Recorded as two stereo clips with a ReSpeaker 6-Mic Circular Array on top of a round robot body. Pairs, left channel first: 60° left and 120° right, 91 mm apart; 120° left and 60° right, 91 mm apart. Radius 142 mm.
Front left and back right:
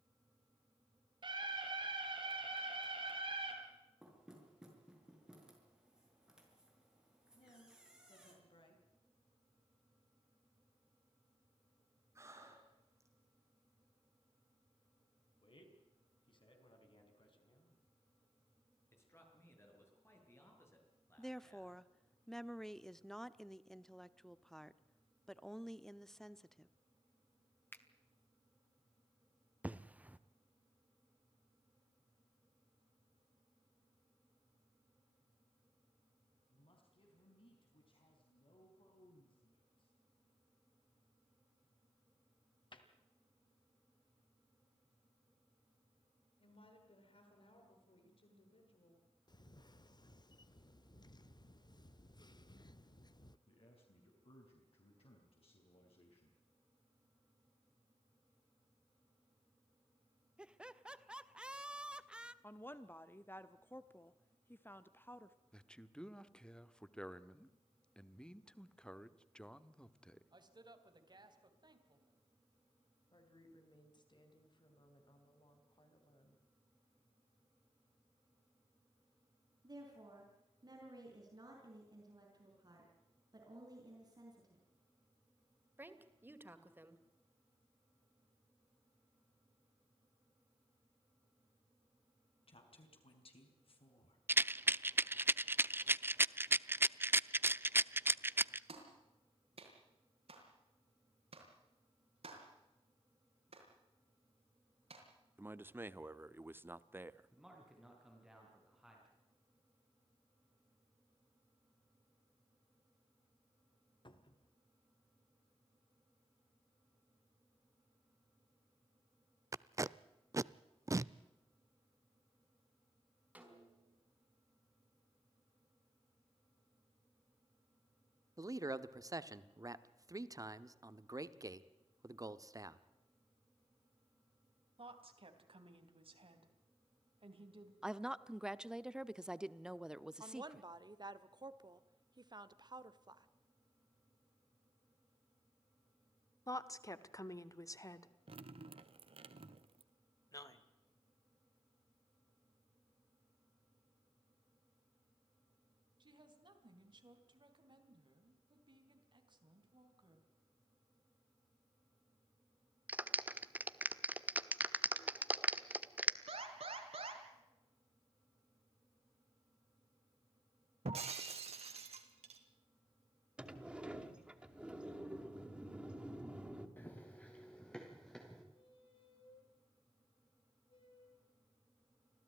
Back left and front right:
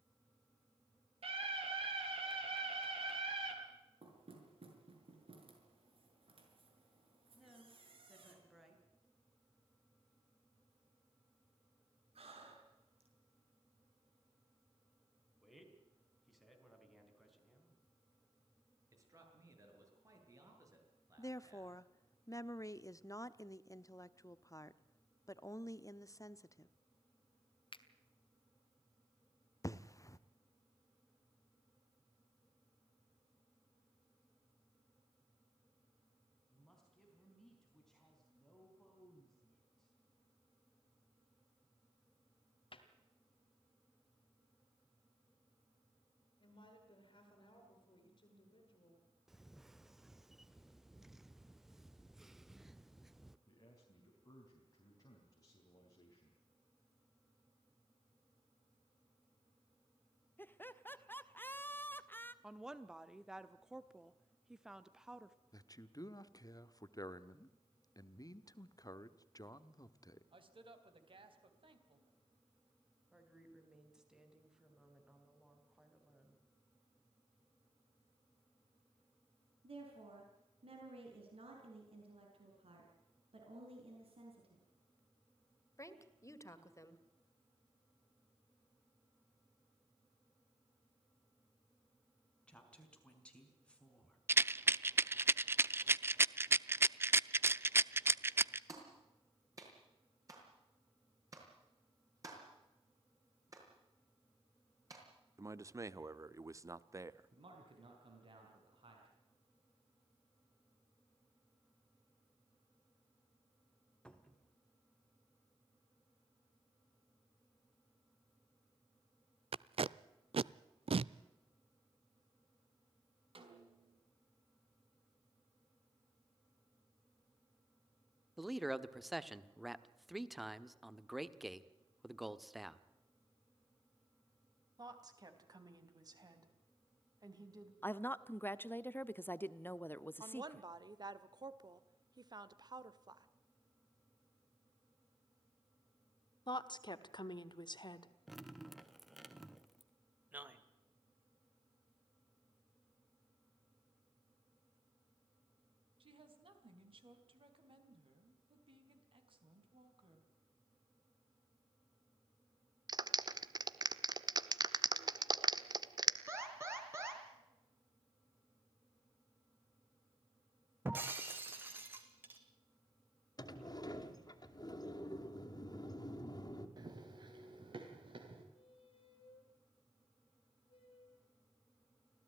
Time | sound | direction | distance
1.2 | a scream | 80° right | 9.5 m
4.0 | knocking | 35° right | 6.5 m
7.3 | a woman speaking | 25° left | 5.5 m
12.2 | breathing | 60° right | 4.5 m
15.4 | a man speaking | 30° left | 5 m
18.9 | a man speaking | 5° right | 7 m
21.2 | a woman speaking | 145° left | 1.2 m
27.7 | a finger snap | 125° left | 2 m
29.6 | an explosion | 170° left | 1.2 m
36.5 | a man speaking | 35° left | 4 m
42.7 | a cupboard door | 95° left | 2.5 m
46.4 | a woman speaking | 80° left | 9 m
49.3 | a camera shutter | 25° left | 1.0 m
53.5 | a man speaking | 70° left | 4 m
60.4 | laughter | 170° left | 1.7 m
62.4 | a woman speaking | 20° left | 1.3 m
65.5 | a man speaking | 135° left | 1.5 m
70.3 | a man speaking | 80° right | 4 m
73.1 | a woman speaking | 25° left | 4 m
79.6 | a woman speaking | 70° right | 5 m
85.8 | a woman speaking | 175° left | 2.5 m
92.5 | a woman speaking | 40° left | 5.5 m
94.3 | a rattle | 85° right | 0.8 m
98.7 | a clap | 115° right | 6 m
105.4 | a man speaking | 70° right | 1.1 m
107.3 | a man speaking | 35° right | 4.5 m
114.0 | a cupboard door | 40° left | 2.0 m
119.5 | tape being pulled | 65° right | 0.6 m
123.3 | a snare drum | 45° right | 4.5 m
128.4 | a man speaking | 150° right | 1.4 m
134.8 | a woman speaking | 105° right | 4 m
137.8 | a woman speaking | 165° left | 1.0 m
140.2 | a woman speaking | 90° right | 1.6 m
146.5 | a woman speaking | 105° left | 1.7 m
148.3 | dripping | 150° right | 0.9 m
150.3 | a man speaking | 10° left | 2.5 m
156.0 | a woman speaking | 85° right | 4 m
162.9 | a clap | 55° right | 1.5 m
166.3 | an alarm | 120° right | 4 m
170.8 | breaking glass | 130° right | 2 m
173.4 | a sliding door | 160° left | 2.5 m
176.8 | running footsteps | 10° right | 3.5 m
178.5 | a squeak | 95° left | 6 m